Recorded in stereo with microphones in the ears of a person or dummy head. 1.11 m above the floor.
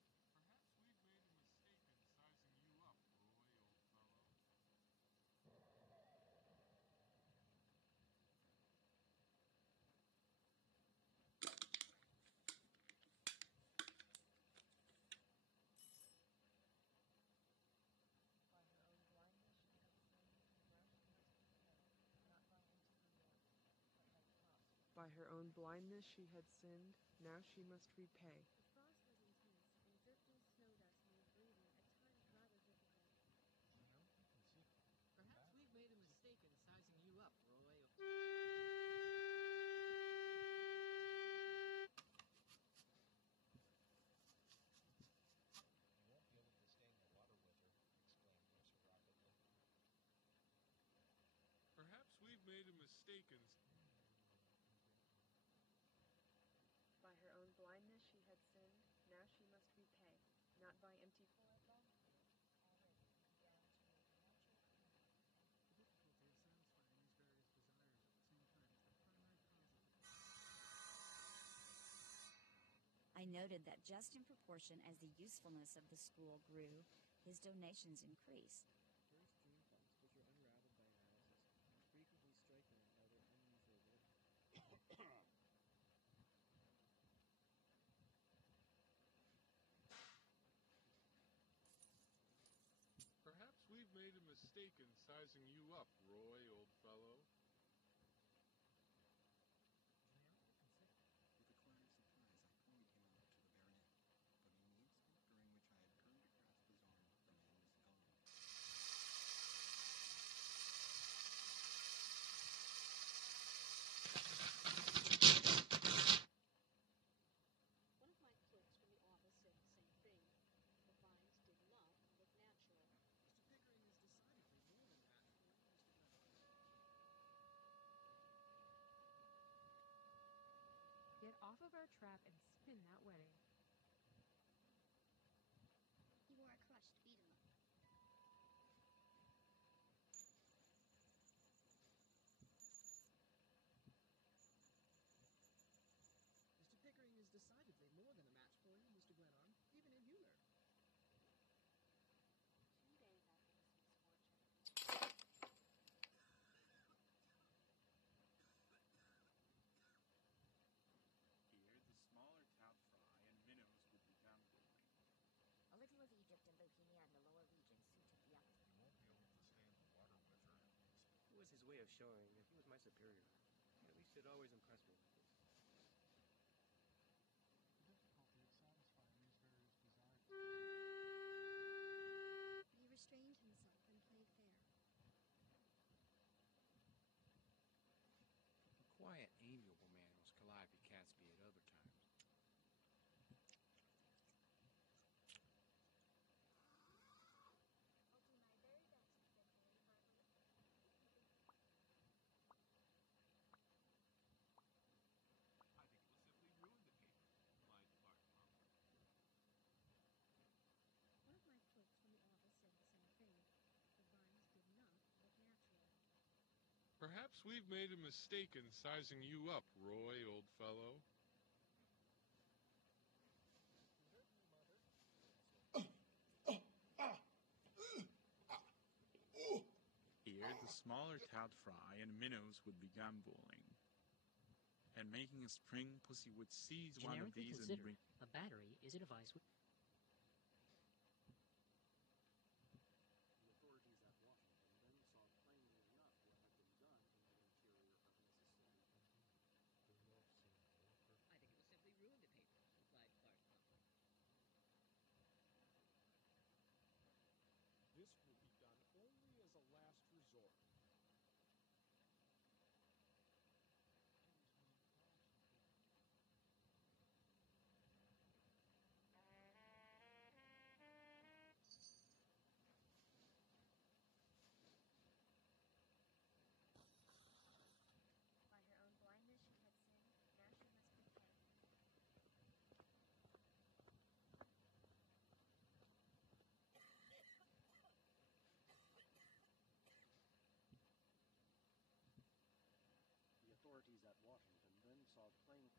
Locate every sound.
0.3 s a man speaking: 65° left (ahead or behind)
5.4 s an explosion: 15° right (ahead or behind)
11.4 s crushing: 55° right (ahead or behind)
15.8 s a doorbell: 30° left (ahead or behind)
18.5 s a woman speaking: 25° right (ahead or behind)
24.9 s a woman speaking: centre (ahead or behind)
28.6 s a woman speaking: 20° left (ahead or behind)
33.7 s a man speaking: 25° right (ahead or behind)
35.2 s a man speaking: 70° right (ahead or behind)
38.0 s a flute: 65° left (ahead or behind)
42.0 s chopping: 75° right (ahead or behind)
46.0 s a man speaking: 40° right (ahead or behind)
51.8 s a man speaking: 60° left (ahead or behind)
53.6 s a man speaking: 60° right (ahead or behind)
57.0 s a woman speaking: 5° right (ahead or behind)
61.4 s a woman speaking: 40° right (ahead or behind)
65.7 s a man speaking: 60° right (ahead or behind)
70.0 s sawing: 20° right (ahead or behind)
73.2 s a woman speaking: 45° right (ahead or behind)
79.0 s a man speaking: 50° right (ahead or behind)
84.5 s a cough: 30° right (ahead or behind)
89.9 s a gunshot: 70° left (ahead or behind)
91.7 s keys jangling: 65° right (ahead or behind)
93.2 s a man speaking: 20° left (ahead or behind)
100.0 s a man speaking: 70° left (ahead or behind)
101.4 s a man speaking: 65° left (ahead or behind)
108.3 s a drill: 60° right (ahead or behind)
114.0 s tearing paper: 25° right (ahead or behind)
118.0 s a woman speaking: 40° right (ahead or behind)
123.2 s a man speaking: 80° left
126.4 s a flute: 45° right (ahead or behind)
131.2 s a woman speaking: 75° left (ahead or behind)
136.3 s a woman speaking: 55° right (ahead or behind)
137.8 s a guitar: 60° right (ahead or behind)
140.1 s dishes clattering: 65° right (ahead or behind)
146.6 s a man speaking: 50° right (ahead or behind)
152.7 s a woman speaking: centre (ahead or behind)
154.7 s breaking glass: 10° left (ahead or behind)
156.1 s a cough: 85° right
161.5 s a man speaking: 80° left
165.7 s a woman speaking: 65° left (ahead or behind)
168.7 s a man speaking: 60° left (ahead or behind)
171.3 s a man speaking: 50° right (ahead or behind)
177.8 s a man speaking: 20° right (ahead or behind)
180.3 s a flute: 15° left (ahead or behind)
182.7 s a woman speaking: 50° right (ahead or behind)
188.8 s a man speaking: 45° left (ahead or behind)
192.2 s chewing: 45° right (ahead or behind)
196.5 s a zipper: 15° left (ahead or behind)
198.1 s a woman speaking: 80° left
201.5 s a pop: 20° left (ahead or behind)
205.8 s a man speaking: 45° left (ahead or behind)
211.3 s a woman speaking: 55° left (ahead or behind)
217.0 s a man speaking: 60° left (ahead or behind)
224.0 s a man speaking: 30° right (ahead or behind)
225.7 s a shout: 45° right (ahead or behind)
230.3 s a man speaking: 60° left (ahead or behind)
237.0 s a man speaking: 50° left (ahead or behind)
243.4 s a man speaking: 80° right
248.9 s a man speaking: 10° left (ahead or behind)
251.3 s a man speaking: 50° left (ahead or behind)
257.9 s a man speaking: 30° left (ahead or behind)
264.2 s a man speaking: 35° left (ahead or behind)
269.1 s a trumpet: 10° left (ahead or behind)
271.6 s a chime: 60° right (ahead or behind)
276.8 s breaking glass: 30° right (ahead or behind)
278.5 s a woman speaking: 70° left (ahead or behind)
280.5 s footsteps: 45° right (ahead or behind); by 286.6 s 25° right (ahead or behind)
286.7 s a cough: 40° right (ahead or behind)
293.4 s a man speaking: 20° left (ahead or behind)